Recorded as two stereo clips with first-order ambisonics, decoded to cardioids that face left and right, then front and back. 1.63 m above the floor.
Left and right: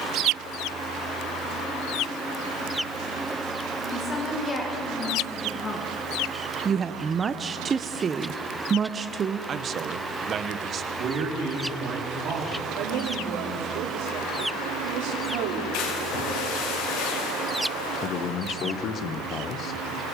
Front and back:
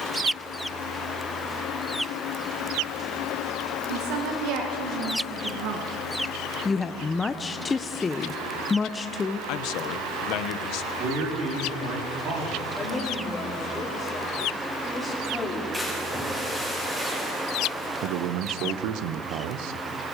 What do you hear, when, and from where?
3.9 s a woman speaking: 155° left, 1.9 m
6.7 s a woman speaking: 50° right, 0.5 m
9.5 s a man speaking: 30° right, 1.0 m
11.0 s a man speaking: 140° right, 4.5 m
12.8 s a woman speaking: 75° right, 4 m
15.7 s a splash: 100° left, 6 m
18.0 s a man speaking: 145° left, 1.0 m